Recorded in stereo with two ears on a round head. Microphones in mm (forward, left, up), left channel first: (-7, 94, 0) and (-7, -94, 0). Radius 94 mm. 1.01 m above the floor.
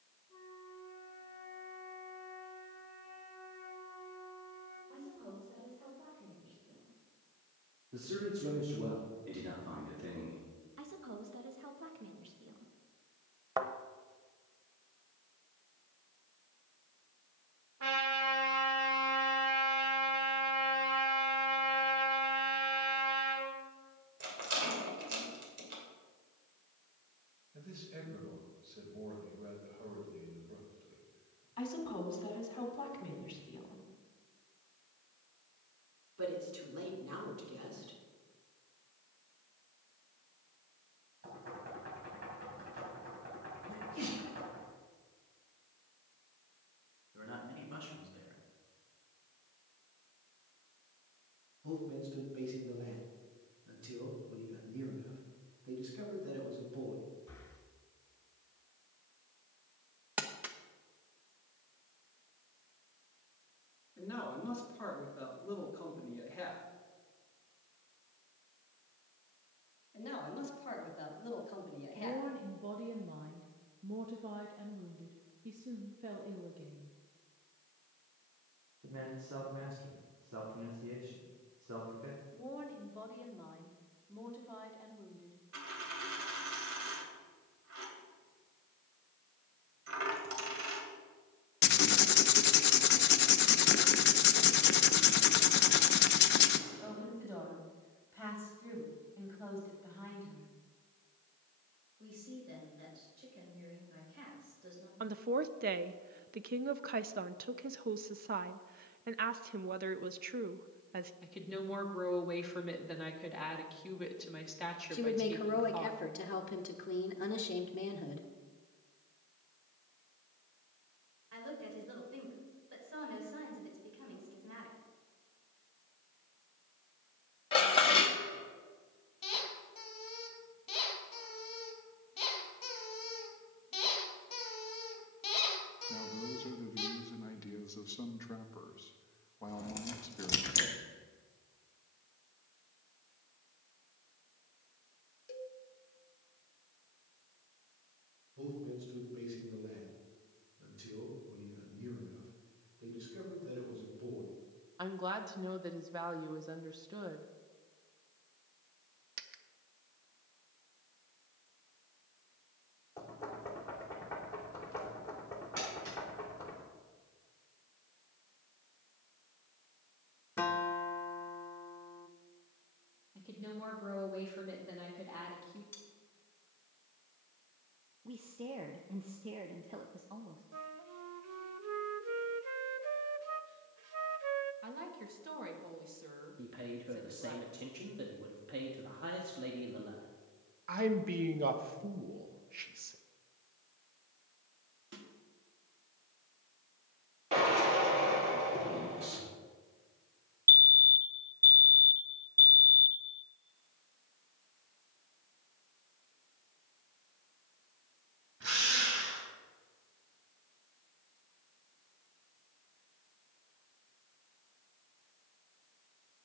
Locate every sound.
0.3 s a flute: 20° left (ahead or behind), 4.5 m
4.9 s a woman speaking: 25° right (ahead or behind), 4.5 m
7.9 s a man speaking: 50° right (ahead or behind), 2.5 m
10.8 s a woman speaking: 65° right (ahead or behind), 1.7 m
13.6 s a thud: 20° right (ahead or behind), 0.8 m
17.8 s a trumpet: 75° right (ahead or behind), 3.5 m
24.2 s a rattle: 60° right (ahead or behind), 3 m
27.5 s a man speaking: 45° right (ahead or behind), 4 m
31.6 s a woman speaking: 25° left (ahead or behind), 3 m
36.2 s a woman speaking: 80° right, 3.5 m
41.2 s knocking: 50° right (ahead or behind), 4.5 m
43.7 s a sneeze: 35° right (ahead or behind), 5 m
47.1 s a man speaking: 65° right (ahead or behind), 4.5 m
51.6 s a man speaking: 85° right, 6 m
57.3 s breathing: 15° left (ahead or behind), 1.2 m
60.2 s crumpling: 10° right (ahead or behind), 0.8 m
64.0 s a man speaking: 10° left (ahead or behind), 2.5 m
69.9 s a man speaking: 35° left (ahead or behind), 2 m
72.0 s a woman speaking: 35° right (ahead or behind), 1.0 m
78.8 s a man speaking: 80° right, 2.5 m
82.3 s a woman speaking: 10° right (ahead or behind), 2 m
85.5 s a dropped coin: 70° right (ahead or behind), 2 m
91.6 s writing: 55° left (ahead or behind), 0.6 m
96.7 s a woman speaking: 10° right (ahead or behind), 6 m
102.0 s a woman speaking: 50° right (ahead or behind), 5 m
105.0 s a woman speaking: 45° right (ahead or behind), 0.5 m
111.2 s a woman speaking: centre (ahead or behind), 1.6 m
114.9 s a woman speaking: 35° left (ahead or behind), 1.0 m
121.3 s a woman speaking: 70° right (ahead or behind), 4 m
127.5 s dishes clattering: 25° left (ahead or behind), 1.1 m
129.2 s a squeak: 30° left (ahead or behind), 2 m
135.9 s a man speaking: 15° left (ahead or behind), 1.1 m
139.5 s a crack: 15° left (ahead or behind), 1.2 m
145.3 s a cowbell: 45° left (ahead or behind), 1.1 m
148.4 s a man speaking: 75° right (ahead or behind), 5 m
154.8 s a woman speaking: 20° right (ahead or behind), 0.7 m
159.2 s a dropped coin: 45° right (ahead or behind), 0.6 m
163.0 s knocking: 15° left (ahead or behind), 2.5 m
165.6 s crumpling: 85° right, 5 m
170.4 s a guitar: 10° left (ahead or behind), 0.8 m
173.2 s a woman speaking: 15° right (ahead or behind), 2 m
175.7 s cutlery clinking: 10° left (ahead or behind), 1.8 m
178.1 s a woman speaking: 25° right (ahead or behind), 0.7 m
180.5 s a flute: 85° right, 0.5 m
184.6 s a woman speaking: 45° right (ahead or behind), 1.7 m
186.4 s a man speaking: 50° right (ahead or behind), 1.2 m
190.7 s a man speaking: 45° right (ahead or behind), 0.9 m
194.9 s a snare drum: 55° right (ahead or behind), 1.5 m
197.3 s a drill: 35° right (ahead or behind), 3 m
200.5 s a fire alarm: 15° right (ahead or behind), 1.1 m
208.4 s a drill: 70° right (ahead or behind), 4 m